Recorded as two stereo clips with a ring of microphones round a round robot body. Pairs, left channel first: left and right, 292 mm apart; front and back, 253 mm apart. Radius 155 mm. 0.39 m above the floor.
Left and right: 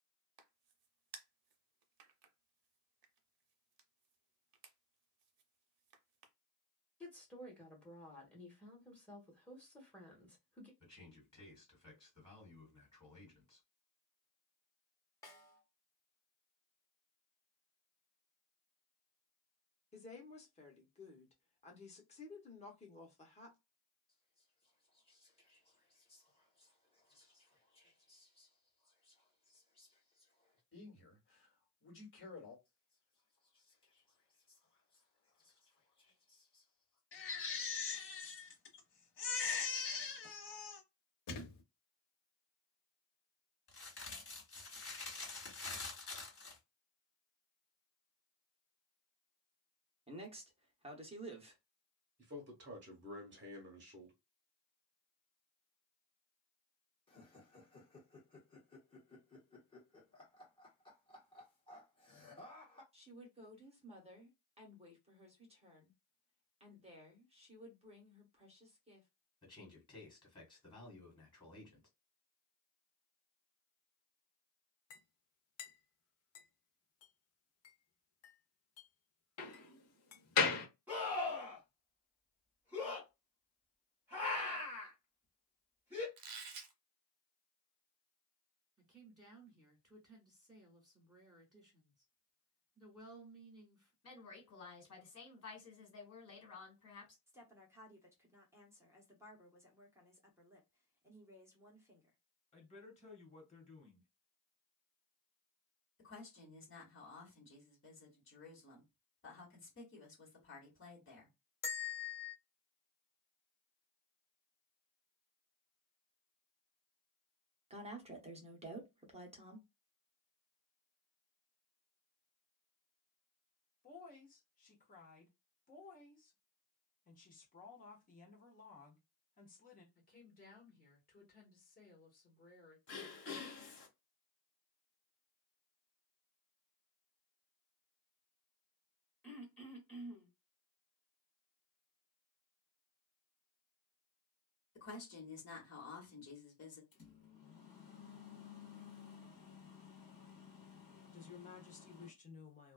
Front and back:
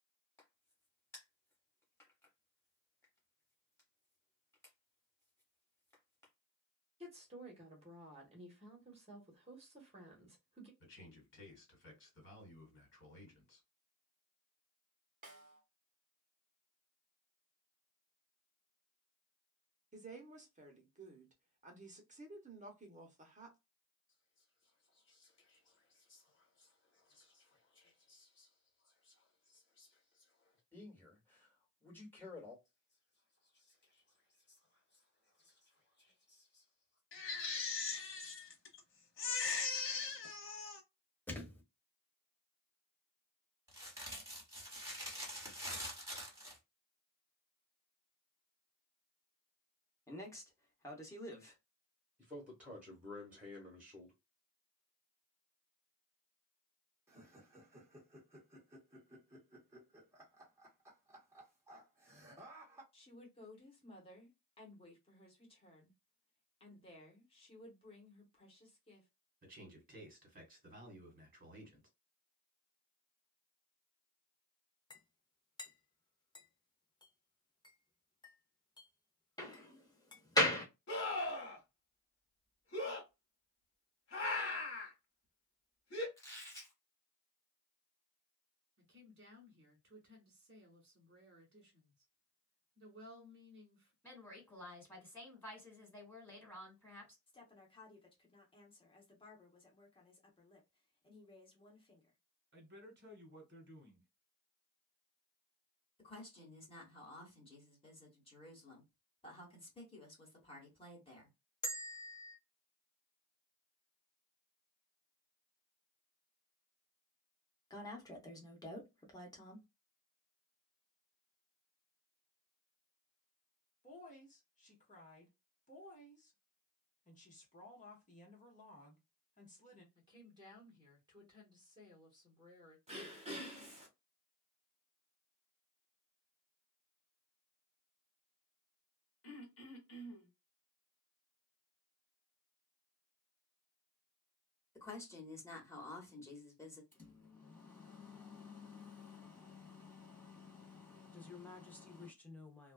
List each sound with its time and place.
0.4 s a crack: 80° right, 0.6 m
7.0 s a woman speaking: 170° left, 1.1 m
10.8 s a man speaking: 15° left, 1.9 m
15.2 s a snare drum: 160° left, 1.4 m
19.9 s a woman speaking: 140° left, 1.0 m
24.1 s whispering: 25° left, 1.5 m
30.7 s a man speaking: 80° left, 1.6 m
32.6 s whispering: 25° left, 1.7 m
37.1 s a baby crying: 40° left, 0.9 m
41.3 s a thud: 85° left, 0.9 m
43.7 s a crack: 110° left, 1.7 m
50.1 s a man speaking: 60° right, 0.8 m
52.2 s a man speaking: 100° right, 0.9 m
57.1 s laughter: 120° left, 1.2 m
62.9 s a woman speaking: 45° right, 1.1 m
69.4 s a man speaking: 155° left, 1.8 m
74.9 s a clink: 70° left, 0.7 m
79.4 s a door slam: 75° left, 1.0 m
80.9 s a scream: 10° right, 1.3 m
86.2 s a squeak: 80° right, 0.7 m
88.8 s a woman speaking: straight behind, 1.2 m
94.0 s a woman speaking: 80° left, 2.0 m
97.3 s a woman speaking: 25° right, 0.9 m
102.5 s a man speaking: 150° left, 1.5 m
106.0 s a woman speaking: 60° left, 1.8 m
111.6 s a bell: 50° left, 1.2 m
117.7 s a woman speaking: 55° right, 0.8 m
123.8 s a woman speaking: 45° left, 1.3 m
129.9 s a woman speaking: 120° left, 1.3 m
132.9 s throat clearing: 125° left, 1.4 m
139.2 s throat clearing: 5° left, 1.1 m
144.8 s a woman speaking: 75° left, 1.3 m
146.9 s a microwave: 80° left, 1.6 m
151.1 s a woman speaking: 75° left, 0.8 m